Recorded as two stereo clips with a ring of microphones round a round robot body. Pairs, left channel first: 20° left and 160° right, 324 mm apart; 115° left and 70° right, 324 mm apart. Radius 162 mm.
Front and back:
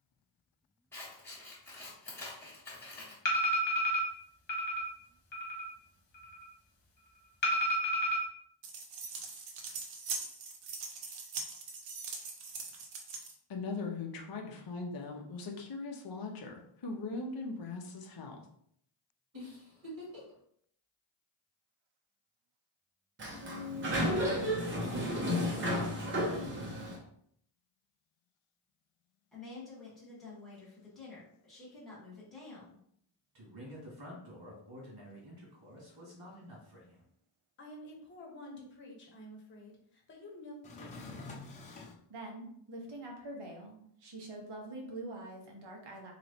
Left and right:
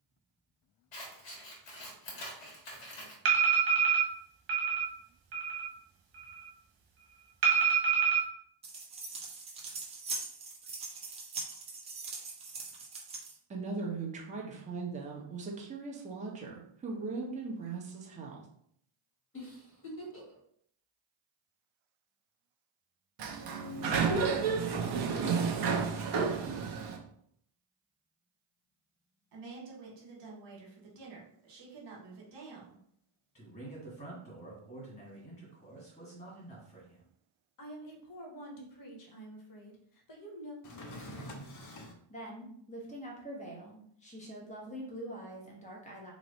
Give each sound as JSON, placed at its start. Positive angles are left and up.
{"t": 0.9, "sound": "scissors", "azimuth_deg": 105, "distance_m": 1.2}
{"t": 3.2, "sound": "an alarm", "azimuth_deg": -40, "distance_m": 1.2}
{"t": 8.6, "sound": "keys jangling", "azimuth_deg": -140, "distance_m": 0.7}
{"t": 13.5, "sound": "a woman speaking", "azimuth_deg": 0, "distance_m": 0.8}
{"t": 19.3, "sound": "a giggle", "azimuth_deg": 160, "distance_m": 1.6}
{"t": 23.2, "sound": "a sliding door", "azimuth_deg": -100, "distance_m": 0.7}
{"t": 29.3, "sound": "a woman speaking", "azimuth_deg": -65, "distance_m": 1.6}
{"t": 33.4, "sound": "a man speaking", "azimuth_deg": -175, "distance_m": 1.9}
{"t": 37.6, "sound": "a woman speaking", "azimuth_deg": 80, "distance_m": 0.9}
{"t": 40.6, "sound": "a drawer", "azimuth_deg": 90, "distance_m": 0.5}
{"t": 42.1, "sound": "a woman speaking", "azimuth_deg": -175, "distance_m": 1.0}